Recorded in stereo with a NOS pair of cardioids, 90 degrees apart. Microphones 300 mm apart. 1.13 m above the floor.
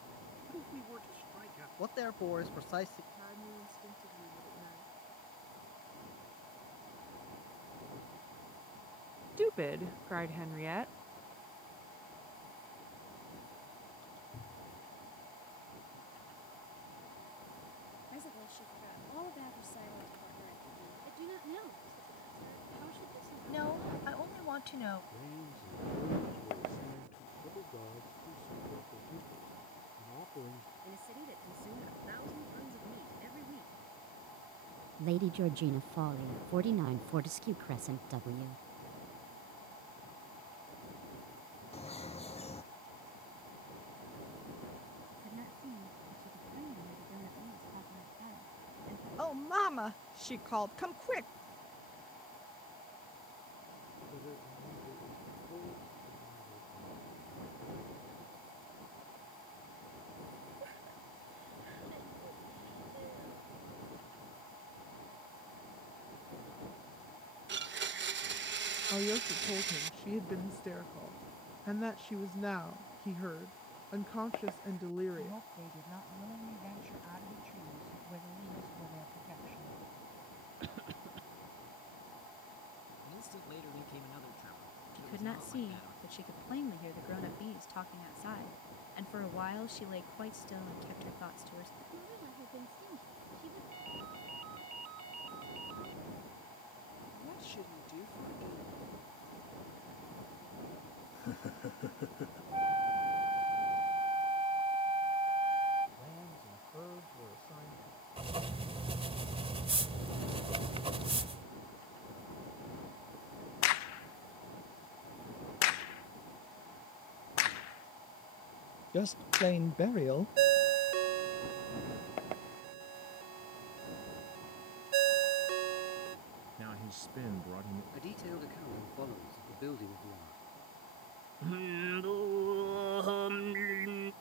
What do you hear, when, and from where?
0.5 s a man speaking: 5° right
1.8 s a man speaking: 55° left
3.1 s a woman speaking: 15° right
9.4 s a woman speaking: 5° right
14.3 s a cupboard door: 40° left
18.1 s a woman speaking: 25° left
21.0 s a woman speaking: 70° right
23.5 s a woman speaking: 65° left
25.1 s a man speaking: 30° left
30.8 s a woman speaking: 30° right
35.0 s a woman speaking: 65° right
41.7 s a bird: 20° left
45.1 s a woman speaking: 30° right
49.2 s a woman speaking: straight ahead
54.1 s a man speaking: 30° left
60.6 s laughter: 45° right
67.5 s a blender: 40° right
68.9 s a woman speaking: straight ahead
75.2 s a woman speaking: 5° right
80.6 s a cough: 45° right
83.0 s a man speaking: 70° left
85.0 s a woman speaking: 55° left
91.8 s a woman speaking: 45° right
93.7 s a ringtone: 60° right
97.2 s a woman speaking: 55° left
101.2 s laughter: 50° left
102.5 s a flute: 20° right
106.0 s a man speaking: 5° left
108.2 s writing: 20° right
113.6 s a crack: 65° left
118.9 s a man speaking: 25° left
120.4 s a ringtone: 70° right
126.6 s a man speaking: 45° right
127.9 s a man speaking: 50° left
131.4 s singing: 45° right